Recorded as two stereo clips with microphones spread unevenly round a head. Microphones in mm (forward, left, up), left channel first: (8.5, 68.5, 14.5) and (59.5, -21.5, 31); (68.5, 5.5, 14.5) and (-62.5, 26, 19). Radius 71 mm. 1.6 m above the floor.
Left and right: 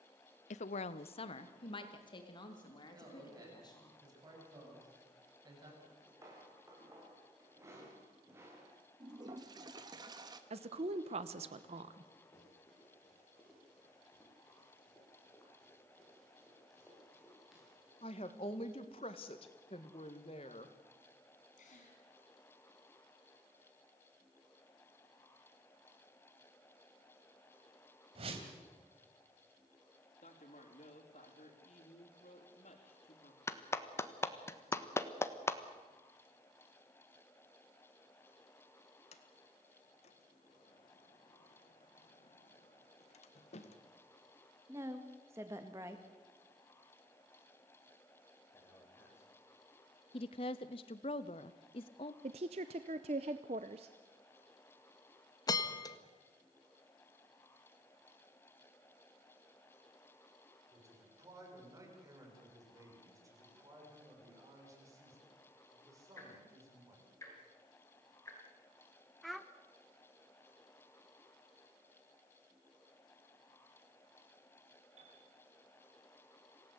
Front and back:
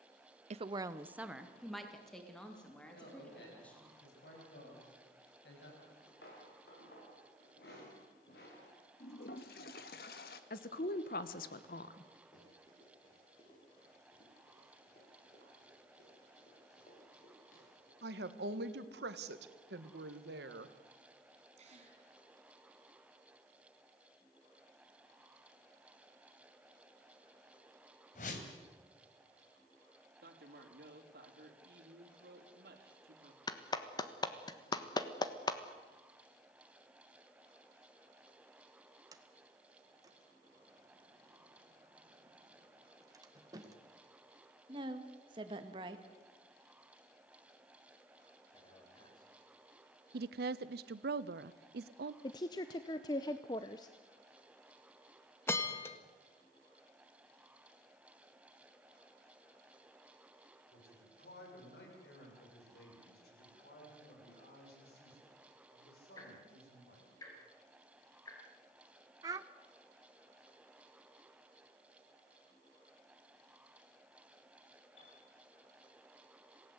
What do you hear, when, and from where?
0.5 s a woman speaking: 130° left, 0.7 m; by 3.9 s 70° left, 5 m
2.9 s a man speaking: 10° right, 8.5 m
5.8 s footsteps: 5° right, 8 m; by 8.8 s 5° left, 7 m
9.0 s a toilet flushing: 20° right, 1.4 m
10.5 s a woman speaking: 40° right, 1.4 m
12.3 s running footsteps: 50° left, 9.5 m; by 17.9 s 25° left, 9.5 m
18.0 s a woman speaking: 170° left, 1.6 m
21.6 s a gasp: 130° left, 4.5 m
28.1 s a whoosh: 45° right, 3 m
30.2 s a man speaking: 155° left, 3 m
33.5 s a clap: 50° left, 1.4 m
39.1 s a sliding door: 105° left, 1.8 m
44.7 s a woman speaking: 130° right, 1.7 m
48.5 s a man speaking: 50° left, 7 m
50.1 s a woman speaking: 165° left, 0.7 m
52.2 s a woman speaking: 70° right, 0.7 m
55.5 s a bell: 65° left, 1.7 m
60.7 s a man speaking: straight ahead, 7 m
66.2 s ticking: 55° left, 5.5 m
69.2 s a child speaking: 140° right, 0.7 m
75.0 s a piano: 55° right, 9.5 m